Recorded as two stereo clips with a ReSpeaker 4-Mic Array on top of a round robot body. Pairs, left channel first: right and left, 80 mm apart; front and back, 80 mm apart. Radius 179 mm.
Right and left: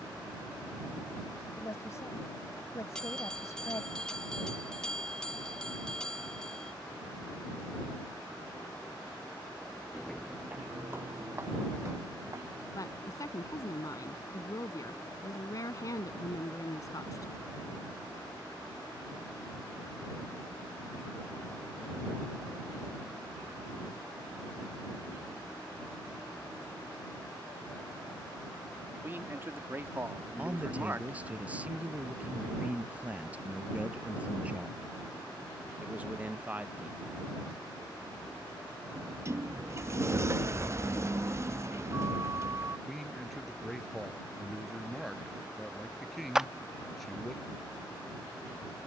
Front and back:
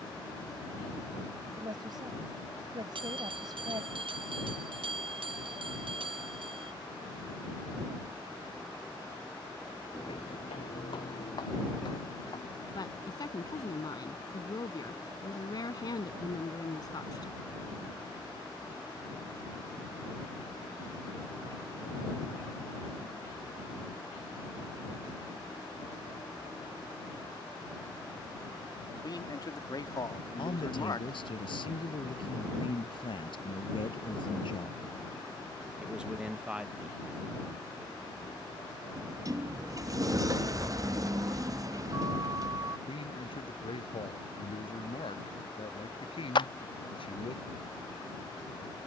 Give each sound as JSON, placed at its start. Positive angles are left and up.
{"t": 1.6, "sound": "a woman speaking", "azimuth_deg": -145}
{"t": 3.0, "sound": "a bell", "azimuth_deg": -170}
{"t": 9.9, "sound": "footsteps", "azimuth_deg": -20}
{"t": 12.7, "sound": "a woman speaking", "azimuth_deg": -40}
{"t": 29.0, "sound": "a man speaking", "azimuth_deg": 30}
{"t": 30.4, "sound": "a man speaking", "azimuth_deg": 15}
{"t": 35.8, "sound": "a man speaking", "azimuth_deg": 125}
{"t": 39.0, "sound": "a sliding door", "azimuth_deg": 140}
{"t": 42.9, "sound": "a man speaking", "azimuth_deg": 0}
{"t": 46.4, "sound": "a clap", "azimuth_deg": 10}